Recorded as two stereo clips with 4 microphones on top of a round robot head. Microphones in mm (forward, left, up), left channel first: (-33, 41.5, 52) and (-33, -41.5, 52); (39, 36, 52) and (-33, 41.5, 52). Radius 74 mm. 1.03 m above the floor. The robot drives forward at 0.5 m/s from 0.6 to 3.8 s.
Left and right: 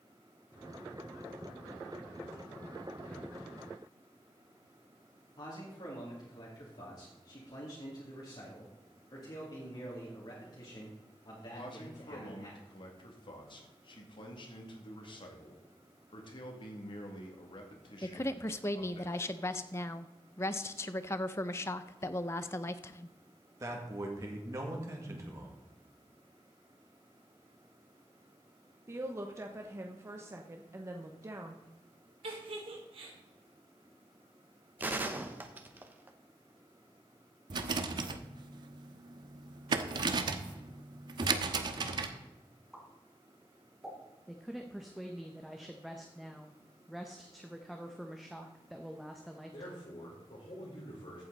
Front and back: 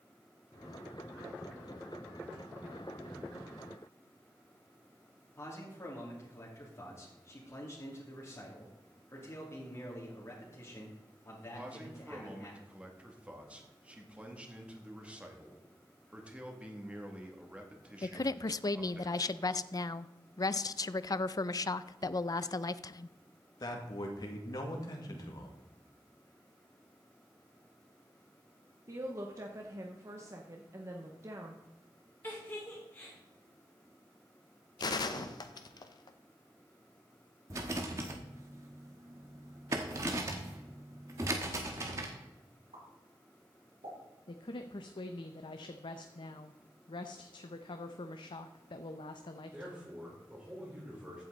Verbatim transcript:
Pausing for a moment to collect her thoughts, she plunged into the recital, her tale being merely a repetition of that Pausing for a moment to collect her thoughts, she plunged into the recital, her tale being merely a repetition. They couldn't persuade me that I should rest now, rest to recover from a shock that will last a lifetime. That boy paid no attention to him. Theo looked up at him for a second and then looked down. They couldn't persuade me that I should rest now, rest to recover from a shock that will last a lifetime. Therefore, the whole universe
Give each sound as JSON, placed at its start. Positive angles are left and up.
{"t": 5.4, "sound": "a man speaking", "azimuth_deg": 50, "distance_m": 2.5}
{"t": 11.5, "sound": "a man speaking", "azimuth_deg": 105, "distance_m": 2.5}
{"t": 18.0, "sound": "a woman speaking", "azimuth_deg": 30, "distance_m": 0.6}
{"t": 23.6, "sound": "a man speaking", "azimuth_deg": -35, "distance_m": 2.0}
{"t": 28.9, "sound": "a woman speaking", "azimuth_deg": -140, "distance_m": 1.1}
{"t": 32.2, "sound": "a giggle", "azimuth_deg": -75, "distance_m": 2.5}
{"t": 34.8, "sound": "a gunshot", "azimuth_deg": -20, "distance_m": 1.0}
{"t": 37.5, "sound": "a rattle", "azimuth_deg": -120, "distance_m": 1.0}
{"t": 42.7, "sound": "a pop", "azimuth_deg": -175, "distance_m": 4.0}
{"t": 44.3, "sound": "a woman speaking", "azimuth_deg": 0, "distance_m": 0.7}
{"t": 49.5, "sound": "a man speaking", "azimuth_deg": 100, "distance_m": 4.0}